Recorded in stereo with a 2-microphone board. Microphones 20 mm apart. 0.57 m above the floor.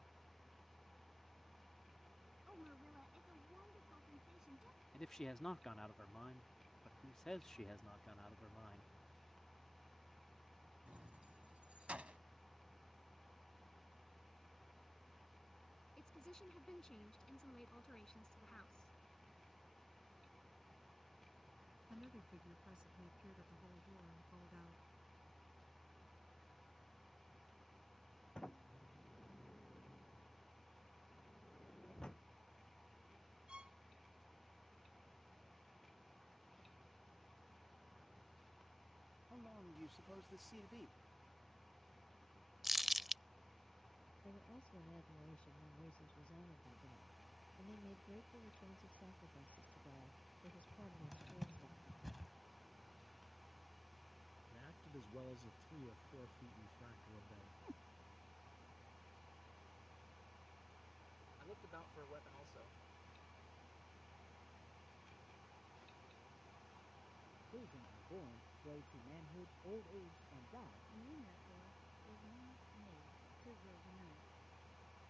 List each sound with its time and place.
2.5 s a woman speaking: 30° right (ahead or behind)
4.9 s a man speaking: 25° left (ahead or behind)
10.9 s keys jangling: 75° right (ahead or behind)
16.0 s a woman speaking: 30° left (ahead or behind)
21.9 s a woman speaking: 45° right (ahead or behind)
28.4 s a sliding door: 45° left (ahead or behind)
33.5 s a violin: 55° right (ahead or behind)
39.3 s a man speaking: 30° right (ahead or behind)
42.6 s crumpling: 10° right (ahead or behind)
44.2 s a woman speaking: 55° left (ahead or behind)
50.7 s a cupboard door: 20° left (ahead or behind)
54.5 s a man speaking: 25° right (ahead or behind)
57.6 s a cat meowing: 50° right (ahead or behind)
61.4 s a man speaking: 45° left (ahead or behind)
67.5 s a man speaking: 80° right
70.9 s a woman speaking: 85° left